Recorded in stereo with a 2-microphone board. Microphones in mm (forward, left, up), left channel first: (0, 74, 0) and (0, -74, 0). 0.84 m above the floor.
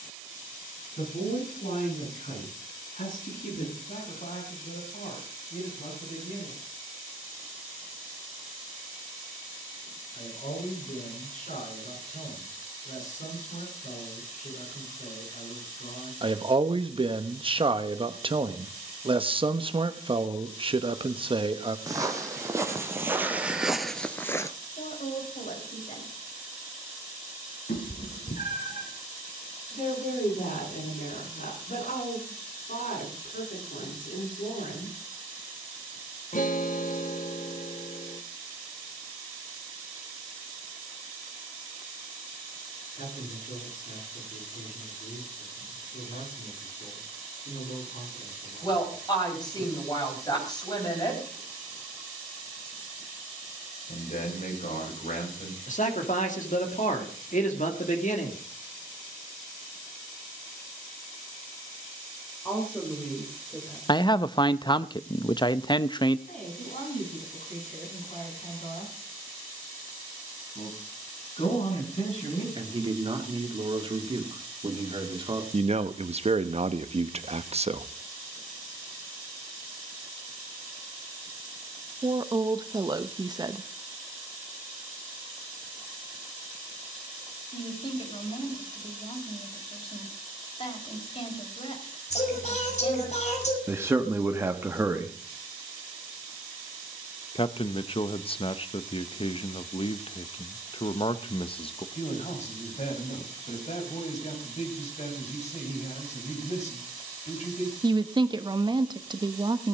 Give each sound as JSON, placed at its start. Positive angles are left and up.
{"t": 1.0, "sound": "a man speaking", "side_deg": 85, "distance_m": 8.0}
{"t": 3.8, "sound": "a man speaking", "side_deg": 70, "distance_m": 5.0}
{"t": 10.1, "sound": "a man speaking", "side_deg": 70, "distance_m": 7.5}
{"t": 16.2, "sound": "a man speaking", "side_deg": -35, "distance_m": 1.0}
{"t": 21.9, "sound": "footsteps", "side_deg": -25, "distance_m": 2.0}
{"t": 24.8, "sound": "a woman speaking", "side_deg": 70, "distance_m": 4.0}
{"t": 27.7, "sound": "a cat meowing", "side_deg": 70, "distance_m": 3.0}
{"t": 29.7, "sound": "a woman speaking", "side_deg": 75, "distance_m": 10.0}
{"t": 36.3, "sound": "a guitar", "side_deg": 65, "distance_m": 1.0}
{"t": 43.0, "sound": "a man speaking", "side_deg": 75, "distance_m": 8.5}
{"t": 48.6, "sound": "a woman speaking", "side_deg": 30, "distance_m": 5.5}
{"t": 53.9, "sound": "a man speaking", "side_deg": 70, "distance_m": 5.0}
{"t": 55.7, "sound": "a man speaking", "side_deg": 60, "distance_m": 2.0}
{"t": 62.5, "sound": "a woman speaking", "side_deg": 10, "distance_m": 4.0}
{"t": 63.9, "sound": "a man speaking", "side_deg": 30, "distance_m": 0.5}
{"t": 66.3, "sound": "a woman speaking", "side_deg": 60, "distance_m": 6.5}
{"t": 70.5, "sound": "a man speaking", "side_deg": 45, "distance_m": 6.0}
{"t": 72.5, "sound": "a man speaking", "side_deg": -40, "distance_m": 2.5}
{"t": 75.5, "sound": "a man speaking", "side_deg": -45, "distance_m": 0.8}
{"t": 82.0, "sound": "a woman speaking", "side_deg": -30, "distance_m": 0.7}
{"t": 87.5, "sound": "a woman speaking", "side_deg": 45, "distance_m": 3.5}
{"t": 92.1, "sound": "singing", "side_deg": 55, "distance_m": 5.5}
{"t": 93.7, "sound": "a man speaking", "side_deg": -20, "distance_m": 1.0}
{"t": 97.3, "sound": "a man speaking", "side_deg": 40, "distance_m": 0.7}
{"t": 102.0, "sound": "a man speaking", "side_deg": 50, "distance_m": 4.0}
{"t": 107.8, "sound": "a woman speaking", "side_deg": -30, "distance_m": 1.0}